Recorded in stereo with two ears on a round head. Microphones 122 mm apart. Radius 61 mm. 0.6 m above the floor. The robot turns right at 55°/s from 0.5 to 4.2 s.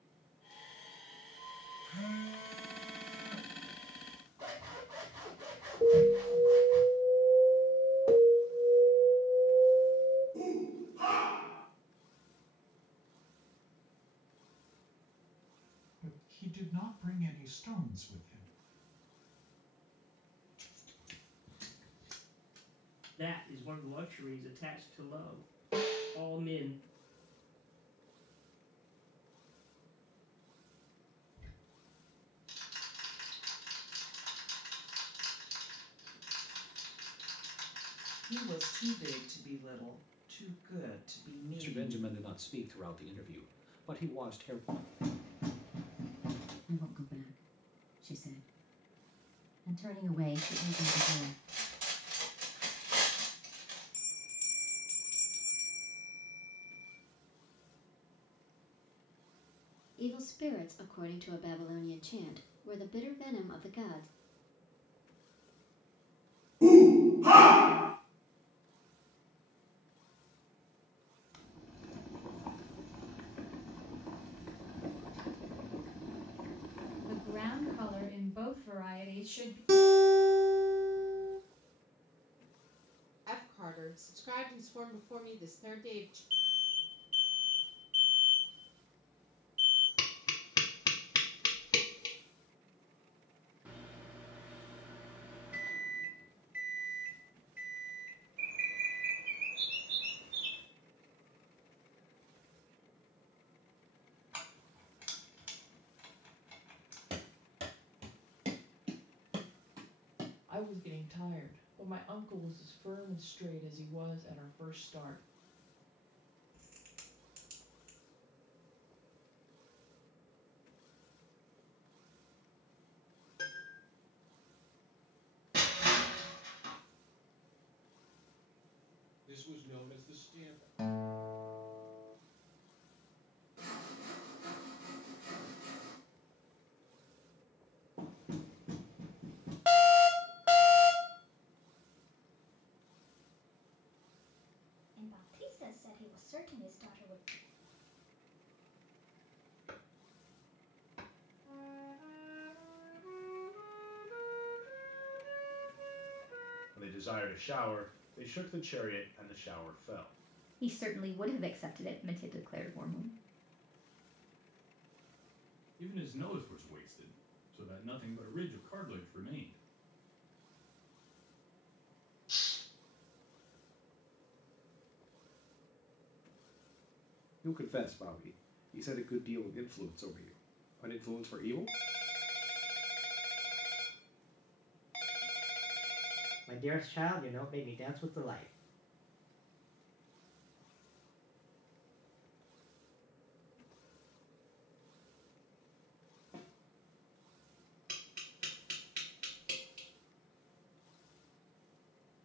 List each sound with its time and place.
1.8 s a phone buzzing: 105° left, 1.7 m; by 4.3 s 125° right, 1.7 m
4.4 s scissors: 30° right (ahead or behind), 2.5 m
5.8 s an alarm: 20° right (ahead or behind), 1.5 m
10.3 s a shout: 45° right (ahead or behind), 2 m
16.0 s a woman speaking: 65° right (ahead or behind), 2.5 m
20.6 s footsteps: 30° left (ahead or behind), 0.6 m; by 23.1 s 35° right (ahead or behind), 1.7 m
23.2 s a man speaking: 40° right (ahead or behind), 1.5 m
25.7 s a snare drum: 40° right (ahead or behind), 2 m
31.4 s ticking: 45° right (ahead or behind), 2 m
38.3 s a woman speaking: 55° right (ahead or behind), 1.9 m
41.6 s a man speaking: 5° left (ahead or behind), 0.6 m
44.7 s knocking: 15° right (ahead or behind), 1.4 m
46.7 s a woman speaking: 5° right (ahead or behind), 0.6 m
50.4 s cutlery clinking: 65° right (ahead or behind), 1.3 m
53.9 s a bell: 15° left (ahead or behind), 0.8 m
60.0 s a woman speaking: 35° left (ahead or behind), 0.7 m
66.6 s a shout: 15° right (ahead or behind), 0.7 m
71.3 s boiling: centre (ahead or behind), 1.0 m
77.1 s a woman speaking: 10° right (ahead or behind), 1.4 m
79.7 s a guitar: 75° right (ahead or behind), 0.6 m
83.3 s a woman speaking: 25° right (ahead or behind), 1.2 m
86.3 s an alarm: 65° right (ahead or behind), 1.3 m
90.0 s tapping: 30° left (ahead or behind), 0.7 m
93.7 s a microwave: 10° right (ahead or behind), 0.6 m
98.4 s a bird: 75° right (ahead or behind), 0.8 m
104.3 s keys jangling: 10° right (ahead or behind), 1.1 m
107.1 s running footsteps: 40° right (ahead or behind), 1.1 m; by 110.3 s 20° right (ahead or behind), 1.2 m
110.5 s a woman speaking: 50° right (ahead or behind), 1.7 m
116.5 s a crack: 75° right (ahead or behind), 2.0 m
123.4 s a piano: 30° left (ahead or behind), 0.7 m
125.5 s crushing: 80° right, 1.4 m
129.3 s a man speaking: 40° right (ahead or behind), 1.1 m
130.8 s a guitar: centre (ahead or behind), 0.9 m
133.6 s sawing: 75° right (ahead or behind), 0.9 m
138.0 s knocking: 60° right (ahead or behind), 1.5 m
139.7 s an alarm: 10° right (ahead or behind), 0.7 m
145.0 s a woman speaking: 45° right (ahead or behind), 1.3 m
147.3 s a finger snap: 50° left (ahead or behind), 1.0 m
149.7 s chopping: 45° right (ahead or behind), 1.5 m
151.4 s a flute: 15° right (ahead or behind), 1.6 m
156.8 s a man speaking: 25° left (ahead or behind), 0.8 m
160.6 s a woman speaking: 5° right (ahead or behind), 0.7 m
165.8 s a man speaking: 45° right (ahead or behind), 1.5 m
172.3 s a hiss: 30° left (ahead or behind), 0.7 m
177.4 s a man speaking: 15° left (ahead or behind), 0.6 m
181.7 s a ringtone: 15° left (ahead or behind), 0.5 m
186.5 s a man speaking: 15° left (ahead or behind), 0.7 m
196.3 s a snare drum: 15° right (ahead or behind), 1.2 m
197.9 s tapping: 65° right (ahead or behind), 2.0 m